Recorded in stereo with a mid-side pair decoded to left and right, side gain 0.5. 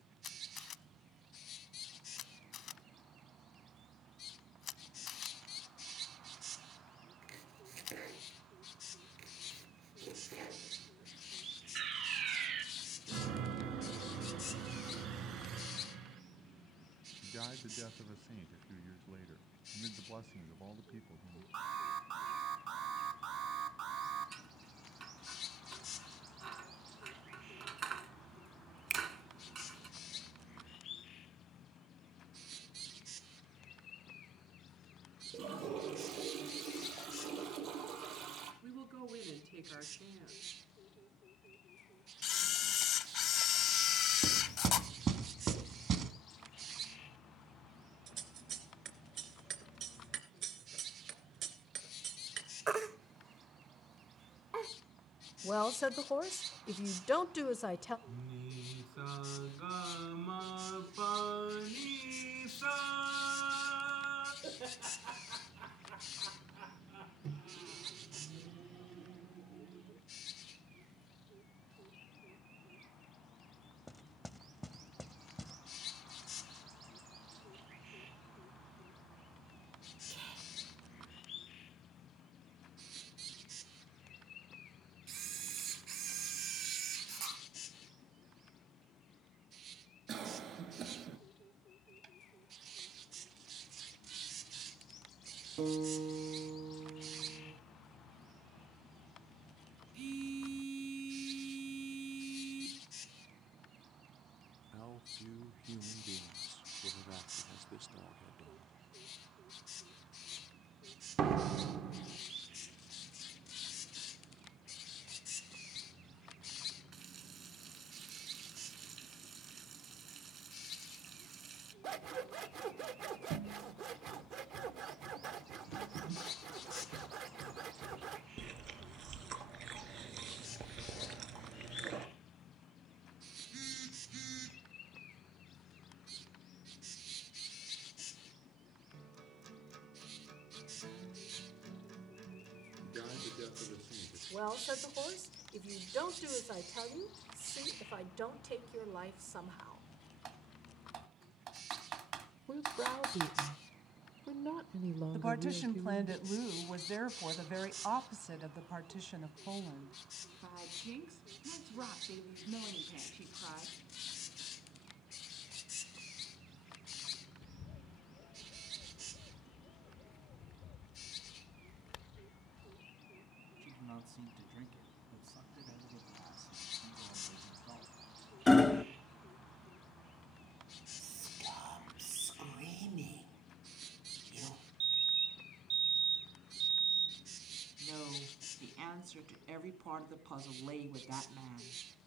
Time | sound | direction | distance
0.2 | a camera shutter | 60° left | 0.8 m
7.2 | chopping | 60° right | 2.5 m
11.8 | a fire alarm | 65° right | 3 m
13.1 | a chime | 70° right | 4 m
17.2 | a man speaking | 30° right | 0.8 m
21.5 | an alarm | 65° right | 2.5 m
24.3 | scissors | 55° right | 1.6 m
28.9 | a finger snap | 50° right | 1.4 m
35.3 | a toilet flushing | 65° right | 4.5 m
38.6 | a woman speaking | 70° right | 3.5 m
42.2 | a camera shutter | 65° left | 0.8 m
44.2 | knocking | 60° right | 2 m
48.1 | scissors | 65° right | 2.5 m
52.7 | a baby crying | 35° right | 0.7 m
55.4 | a woman speaking | 15° left | 0.5 m
58.1 | singing | 70° right | 3 m
64.4 | laughter | 70° right | 5.5 m
67.2 | a microwave | 60° right | 0.8 m
73.9 | knocking | straight ahead | 0.6 m
80.1 | whispering | 60° right | 1.1 m
85.1 | a camera shutter | 70° right | 4 m
90.1 | a cough | 60° right | 2 m
92.0 | a snare drum | 55° right | 1.4 m
95.6 | a guitar | 65° right | 4.5 m
99.9 | a phone buzzing | 70° right | 4.5 m
104.7 | a man speaking | 55° right | 0.6 m
111.2 | a door slam | 60° right | 0.8 m
116.9 | a running tap | 55° right | 1.6 m
121.8 | scissors | 70° right | 1.0 m
128.4 | chewing | 60° right | 2.5 m
133.5 | a phone buzzing | 65° right | 3.5 m
138.9 | a guitar | 65° right | 1.3 m
142.8 | a man speaking | 70° right | 4 m
144.3 | a woman speaking | 70° right | 1.4 m
150.2 | typing on a keyboard | 65° right | 2 m
152.5 | a woman speaking | 45° right | 0.8 m
155.1 | a woman speaking | 45° right | 1.1 m
160.4 | a woman speaking | 65° right | 2.5 m
167.4 | a bird | 55° left | 0.5 m
173.6 | a man speaking | 70° right | 2.5 m
178.5 | hammering | 15° left | 0.6 m
181.0 | whispering | 65° right | 4 m
184.8 | a fire alarm | 65° right | 3.5 m
187.8 | a woman speaking | 65° right | 2.5 m